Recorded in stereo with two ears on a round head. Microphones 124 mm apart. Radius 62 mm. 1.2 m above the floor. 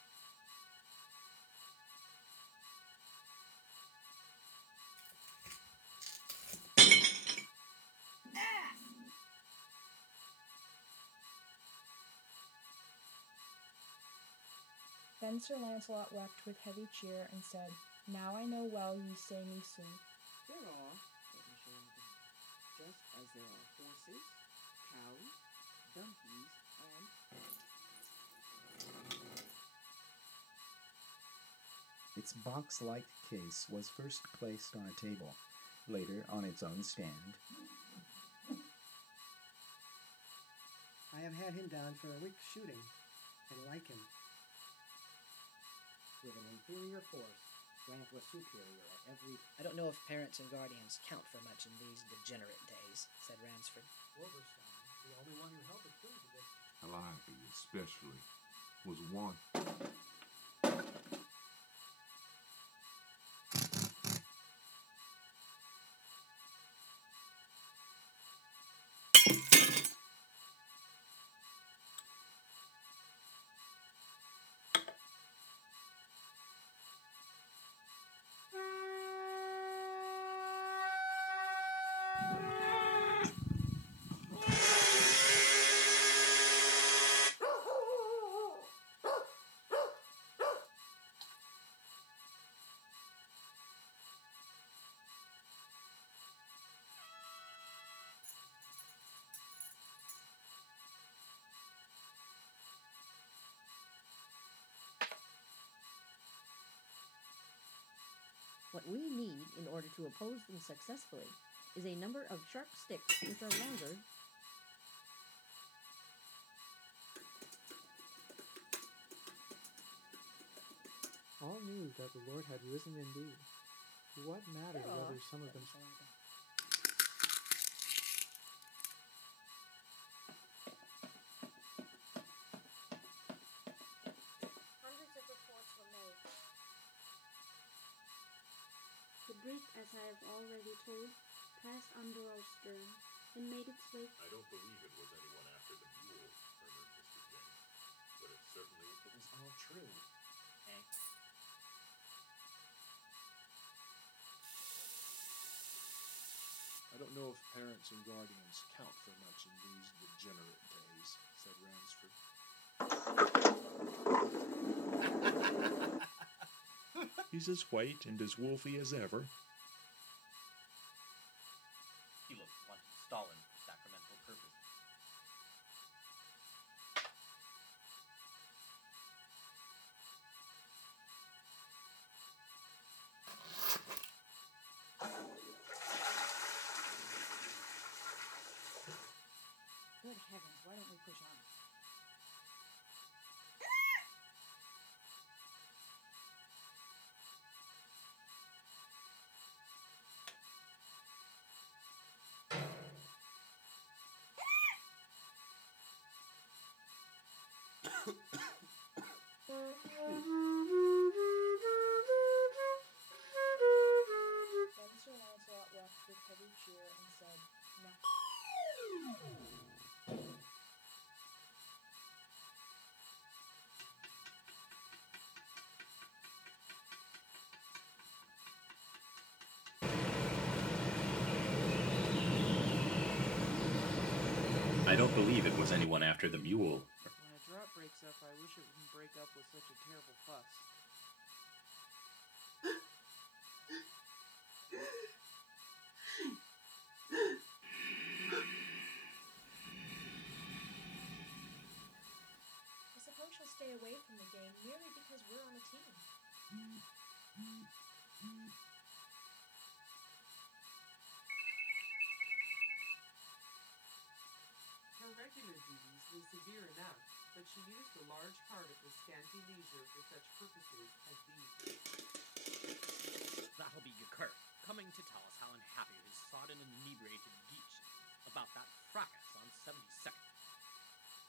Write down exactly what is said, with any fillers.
Then Sir Lancelot wept with heavy cheer, and said, Now I know well ye say me sooth. There are, just as there are horses, cows, donkeys, and... Its box-like case was first placed on a table, later on its own stand. I have had him down for a week's shooting, and like him. With an inferior force, Grant was superior at every... I don't know if parents and guardians count for much in these degenerate days, said Ransford. Wolverstone, the only one who held the key to this... Calliope, especially, was one... What we need in order to oppose them successfully is a number of sharp sticks which are longer All knew that the Lord had risen indeed. What mattered whether some of them... Hundreds of reports were made. The brig, as I have already told, passed under our stern and made its way... I don't believe it was anyone after the mule, murmured Mister James. But it certainly... It was all true. Eh? I don't know if parents and guardians count for much in these degenerate days, said Ransford. He's as white and as wolfy as ever. He looks like Stalin for sacramental purposes. Good heavens, why don't we push on? Then Sir Lancelot wept with heavy cheer and said, "Now." I don't believe it was anyone after the mule. When a drought breaks up, I wish it wouldn't break up with such a terrible fuss. I suppose she'll stay away from the game merely because we're on a team. Her regular duties were severe enough, but she used a large part of her scanty leisure for such purposes as these. That'll be Yakurt, coming to tell us how unhappy his sodden and inebriated geech is about that fracas on seventy-second.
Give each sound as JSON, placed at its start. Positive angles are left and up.
{"t": 5.0, "sound": "tearing paper", "side_deg": -20, "distance_m": 3.5}
{"t": 6.8, "sound": "breaking glass", "side_deg": -55, "distance_m": 0.9}
{"t": 8.2, "sound": "a shout", "side_deg": -55, "distance_m": 2.0}
{"t": 15.2, "sound": "a woman speaking", "side_deg": -45, "distance_m": 1.3}
{"t": 20.5, "sound": "a woman speaking", "side_deg": -65, "distance_m": 2.0}
{"t": 27.3, "sound": "dripping", "side_deg": -25, "distance_m": 5.0}
{"t": 32.2, "sound": "a man speaking", "side_deg": -20, "distance_m": 1.0}
{"t": 37.5, "sound": "a whoosh", "side_deg": 15, "distance_m": 1.1}
{"t": 41.1, "sound": "a man speaking", "side_deg": 75, "distance_m": 1.0}
{"t": 46.2, "sound": "a man speaking", "side_deg": -60, "distance_m": 1.2}
{"t": 49.6, "sound": "a man speaking", "side_deg": 60, "distance_m": 0.8}
{"t": 54.1, "sound": "a man speaking", "side_deg": -50, "distance_m": 3.5}
{"t": 56.8, "sound": "a man speaking", "side_deg": -15, "distance_m": 1.1}
{"t": 59.5, "sound": "a thud", "side_deg": -10, "distance_m": 0.7}
{"t": 63.5, "sound": "a drill", "side_deg": -25, "distance_m": 0.6}
{"t": 69.1, "sound": "breaking glass", "side_deg": -50, "distance_m": 0.8}
{"t": 72.0, "sound": "dishes clattering", "side_deg": 65, "distance_m": 0.7}
{"t": 78.5, "sound": "a flute", "side_deg": -10, "distance_m": 2.5}
{"t": 82.2, "sound": "a cat meowing", "side_deg": 45, "distance_m": 1.5}
{"t": 84.4, "sound": "a blender", "side_deg": -25, "distance_m": 3.5}
{"t": 87.4, "sound": "a dog barking", "side_deg": 30, "distance_m": 0.9}
{"t": 91.2, "sound": "a splash", "side_deg": -30, "distance_m": 2.0}
{"t": 96.9, "sound": "a trumpet", "side_deg": -55, "distance_m": 5.5}
{"t": 98.2, "sound": "keys jangling", "side_deg": -10, "distance_m": 4.5}
{"t": 105.0, "sound": "a clap", "side_deg": -65, "distance_m": 0.7}
{"t": 108.7, "sound": "a woman speaking", "side_deg": 0, "distance_m": 0.6}
{"t": 113.1, "sound": "breaking glass", "side_deg": -40, "distance_m": 4.5}
{"t": 117.2, "sound": "typing on a keyboard", "side_deg": -55, "distance_m": 3.5}
{"t": 121.4, "sound": "a man speaking", "side_deg": -35, "distance_m": 0.8}
{"t": 124.7, "sound": "a woman speaking", "side_deg": 60, "distance_m": 0.8}
{"t": 126.6, "sound": "a crack", "side_deg": 75, "distance_m": 0.7}
{"t": 130.3, "sound": "running footsteps", "side_deg": -50, "distance_m": 4.5}
{"t": 134.8, "sound": "a woman speaking", "side_deg": -45, "distance_m": 4.0}
{"t": 136.2, "sound": "a snare drum", "side_deg": -70, "distance_m": 1.7}
{"t": 139.3, "sound": "a woman speaking", "side_deg": -80, "distance_m": 3.0}
{"t": 144.2, "sound": "a man speaking", "side_deg": -40, "distance_m": 5.0}
{"t": 149.0, "sound": "a man speaking", "side_deg": -60, "distance_m": 3.5}
{"t": 150.9, "sound": "a dropped coin", "side_deg": -55, "distance_m": 2.5}
{"t": 154.4, "sound": "a running tap", "side_deg": -35, "distance_m": 0.9}
{"t": 156.9, "sound": "a man speaking", "side_deg": 30, "distance_m": 0.7}
{"t": 162.8, "sound": "a sliding door", "side_deg": 20, "distance_m": 0.6}
{"t": 165.0, "sound": "laughter", "side_deg": -35, "distance_m": 1.2}
{"t": 167.3, "sound": "a man speaking", "side_deg": -65, "distance_m": 0.6}
{"t": 172.3, "sound": "a man speaking", "side_deg": -10, "distance_m": 2.5}
{"t": 177.0, "sound": "a clap", "side_deg": -60, "distance_m": 2.5}
{"t": 183.3, "sound": "a zipper", "side_deg": -30, "distance_m": 0.9}
{"t": 185.0, "sound": "a toilet flushing", "side_deg": 20, "distance_m": 0.6}
{"t": 190.0, "sound": "a woman speaking", "side_deg": -45, "distance_m": 1.2}
{"t": 193.6, "sound": "a baby crying", "side_deg": -70, "distance_m": 3.0}
{"t": 200.3, "sound": "a squeak", "side_deg": 10, "distance_m": 0.5}
{"t": 202.5, "sound": "a door slam", "side_deg": -30, "distance_m": 4.0}
{"t": 204.4, "sound": "a baby crying", "side_deg": -40, "distance_m": 1.8}
{"t": 207.8, "sound": "a cough", "side_deg": -35, "distance_m": 0.7}
{"t": 209.5, "sound": "a flute", "side_deg": -30, "distance_m": 0.5}
{"t": 214.8, "sound": "a woman speaking", "side_deg": -45, "distance_m": 3.5}
{"t": 218.0, "sound": "crushing", "side_deg": 35, "distance_m": 1.0}
{"t": 223.8, "sound": "ticking", "side_deg": -25, "distance_m": 3.5}
{"t": 229.8, "sound": "a bird", "side_deg": 5, "distance_m": 0.6}
{"t": 234.9, "sound": "a man speaking", "side_deg": -65, "distance_m": 1.5}
{"t": 237.2, "sound": "a woman speaking", "side_deg": -5, "distance_m": 1.2}
{"t": 242.6, "sound": "a gasp", "side_deg": -25, "distance_m": 3.0}
{"t": 247.6, "sound": "breathing", "side_deg": -35, "distance_m": 4.5}
{"t": 252.9, "sound": "a woman speaking", "side_deg": -60, "distance_m": 2.0}
{"t": 256.5, "sound": "a phone buzzing", "side_deg": -75, "distance_m": 3.0}
{"t": 261.3, "sound": "an alarm", "side_deg": -10, "distance_m": 0.8}
{"t": 265.0, "sound": "a woman speaking", "side_deg": -15, "distance_m": 4.0}
{"t": 271.6, "sound": "a pop", "side_deg": -50, "distance_m": 1.0}
{"t": 273.6, "sound": "a man speaking", "side_deg": -85, "distance_m": 0.7}